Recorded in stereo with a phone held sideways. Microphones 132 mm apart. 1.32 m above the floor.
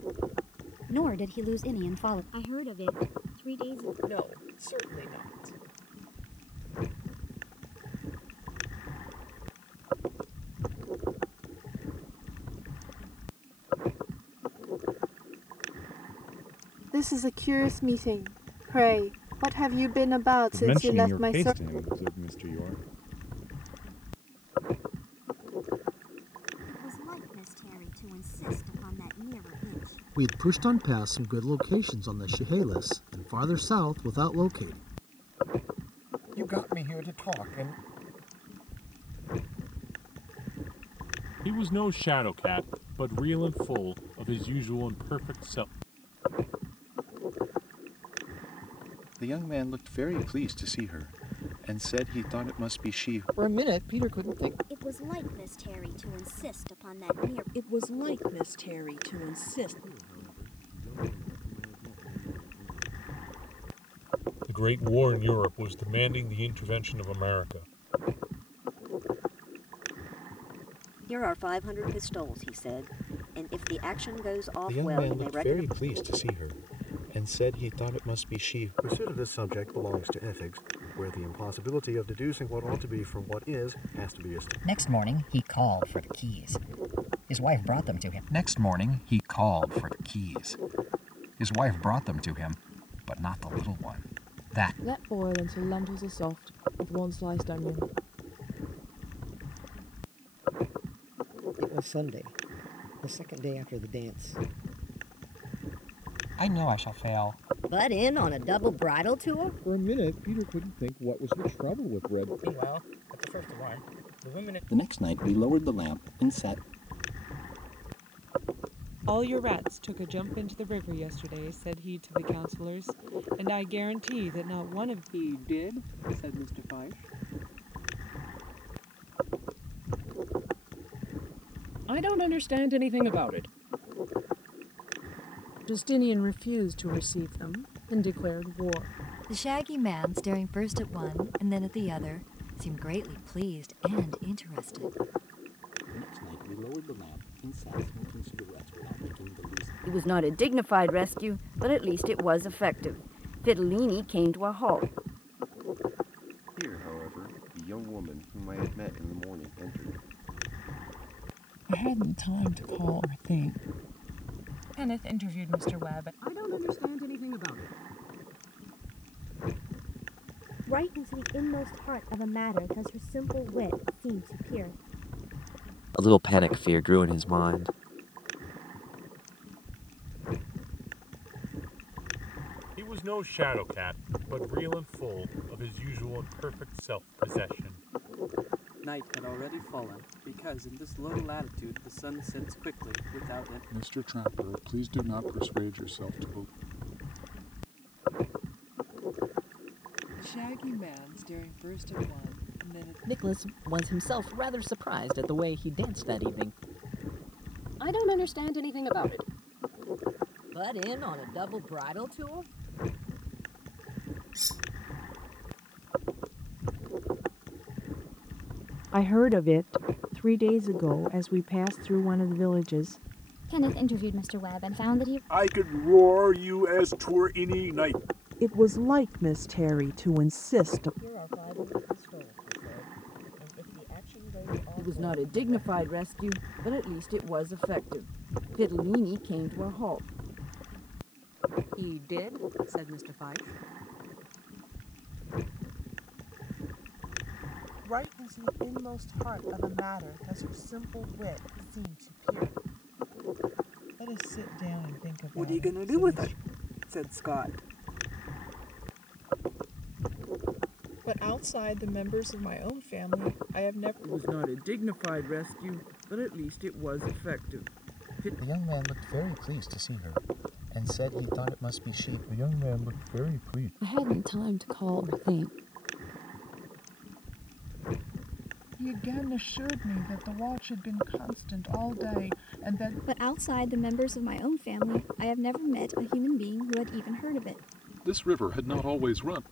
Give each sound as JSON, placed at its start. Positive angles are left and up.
{"t": 0.9, "sound": "a woman speaking", "side_deg": 65}
{"t": 2.3, "sound": "a woman speaking", "side_deg": 45}
{"t": 4.1, "sound": "a woman speaking", "side_deg": 80}
{"t": 16.9, "sound": "a woman speaking", "side_deg": -20}
{"t": 20.5, "sound": "a man speaking", "side_deg": 85}
{"t": 26.7, "sound": "a woman speaking", "side_deg": 20}
{"t": 30.2, "sound": "a man speaking", "side_deg": -30}
{"t": 36.4, "sound": "a man speaking", "side_deg": 15}
{"t": 41.5, "sound": "a man speaking", "side_deg": 40}
{"t": 49.2, "sound": "a man speaking", "side_deg": 5}
{"t": 53.4, "sound": "a man speaking", "side_deg": -40}
{"t": 54.7, "sound": "a woman speaking", "side_deg": 0}
{"t": 57.5, "sound": "a woman speaking", "side_deg": 80}
{"t": 59.8, "sound": "a man speaking", "side_deg": 45}
{"t": 64.5, "sound": "a man speaking", "side_deg": 55}
{"t": 71.1, "sound": "a woman speaking", "side_deg": 5}
{"t": 74.7, "sound": "a man speaking", "side_deg": 65}
{"t": 78.8, "sound": "a man speaking", "side_deg": 15}
{"t": 84.6, "sound": "a man speaking", "side_deg": 85}
{"t": 88.3, "sound": "a man speaking", "side_deg": 5}
{"t": 94.8, "sound": "a woman speaking", "side_deg": 30}
{"t": 101.6, "sound": "a man speaking", "side_deg": -65}
{"t": 106.4, "sound": "a man speaking", "side_deg": 50}
{"t": 107.7, "sound": "a woman speaking", "side_deg": 70}
{"t": 109.7, "sound": "a man speaking", "side_deg": 60}
{"t": 112.4, "sound": "a man speaking", "side_deg": 85}
{"t": 114.7, "sound": "a man speaking", "side_deg": 55}
{"t": 119.1, "sound": "a woman speaking", "side_deg": -50}
{"t": 125.1, "sound": "a woman speaking", "side_deg": 70}
{"t": 131.9, "sound": "a woman speaking", "side_deg": -70}
{"t": 135.7, "sound": "a woman speaking", "side_deg": 35}
{"t": 139.3, "sound": "a woman speaking", "side_deg": 0}
{"t": 145.9, "sound": "a man speaking", "side_deg": 55}
{"t": 149.9, "sound": "a woman speaking", "side_deg": -10}
{"t": 156.6, "sound": "a man speaking", "side_deg": -10}
{"t": 161.7, "sound": "a woman speaking", "side_deg": 75}
{"t": 164.8, "sound": "a woman speaking", "side_deg": 0}
{"t": 166.2, "sound": "a woman speaking", "side_deg": 25}
{"t": 170.7, "sound": "a woman speaking", "side_deg": 70}
{"t": 175.9, "sound": "a man speaking", "side_deg": 35}
{"t": 182.8, "sound": "a man speaking", "side_deg": -15}
{"t": 188.8, "sound": "a man speaking", "side_deg": 20}
{"t": 193.7, "sound": "a man speaking", "side_deg": -40}
{"t": 200.2, "sound": "a woman speaking", "side_deg": 70}
{"t": 203.1, "sound": "a man speaking", "side_deg": -35}
{"t": 207.8, "sound": "a woman speaking", "side_deg": 35}
{"t": 210.5, "sound": "a woman speaking", "side_deg": -40}
{"t": 214.3, "sound": "cutlery clinking", "side_deg": -25}
{"t": 218.9, "sound": "a woman speaking", "side_deg": 5}
{"t": 223.5, "sound": "a woman speaking", "side_deg": 35}
{"t": 225.3, "sound": "a man speaking", "side_deg": -20}
{"t": 228.4, "sound": "a woman speaking", "side_deg": -20}
{"t": 231.0, "sound": "a woman speaking", "side_deg": 60}
{"t": 234.8, "sound": "a woman speaking", "side_deg": -35}
{"t": 241.8, "sound": "a woman speaking", "side_deg": -25}
{"t": 247.8, "sound": "a woman speaking", "side_deg": -25}
{"t": 254.0, "sound": "a woman speaking", "side_deg": 70}
{"t": 255.3, "sound": "a woman speaking", "side_deg": -15}
{"t": 261.1, "sound": "a woman speaking", "side_deg": 75}
{"t": 264.0, "sound": "a woman speaking", "side_deg": -10}
{"t": 268.4, "sound": "a man speaking", "side_deg": 30}
{"t": 272.3, "sound": "a man speaking", "side_deg": -20}
{"t": 273.8, "sound": "a woman speaking", "side_deg": -35}
{"t": 278.8, "sound": "a woman speaking", "side_deg": 10}
{"t": 283.1, "sound": "a woman speaking", "side_deg": 75}
{"t": 288.1, "sound": "a man speaking", "side_deg": -10}